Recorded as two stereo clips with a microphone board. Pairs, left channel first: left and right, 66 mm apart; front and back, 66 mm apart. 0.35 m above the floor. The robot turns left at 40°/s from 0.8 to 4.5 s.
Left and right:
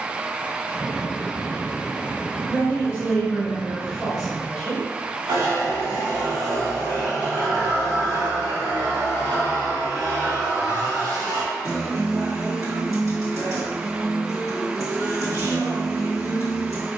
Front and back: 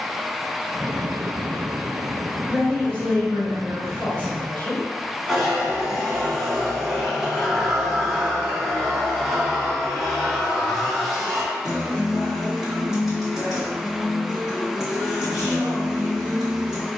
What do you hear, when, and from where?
2.4 s a woman speaking: 70° left, 1.6 m; by 6.1 s 15° right, 1.6 m
5.3 s a zipper: 90° right, 1.2 m
11.6 s a guitar: 105° right, 1.8 m